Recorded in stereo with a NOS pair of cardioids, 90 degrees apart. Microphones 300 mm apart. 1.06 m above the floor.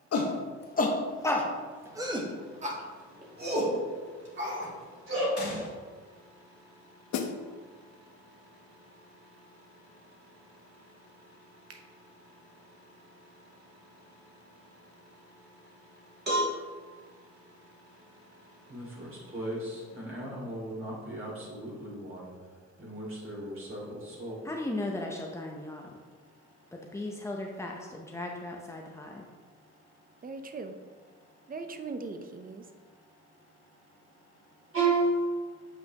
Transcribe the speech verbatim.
In the first place, an animal would not be absolutely one, in which there were several souls. How do you know that I shall die in the autumn? But the bees held her fast and dragged her outside the hive. Very true. Very true indeed, he mused.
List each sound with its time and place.
0.1 s a shout: 55° left, 1.1 m; by 5.3 s 45° right, 3.5 m
5.4 s a gunshot: 35° left, 2.0 m
7.1 s a snare drum: 70° left, 0.8 m
11.7 s a finger snap: 55° right, 0.9 m
16.3 s a cowbell: 40° right, 3 m
18.7 s a man speaking: 45° right, 2.5 m
24.4 s a woman speaking: 10° left, 0.7 m
30.2 s a woman speaking: 30° right, 0.7 m
34.7 s a violin: 45° right, 3 m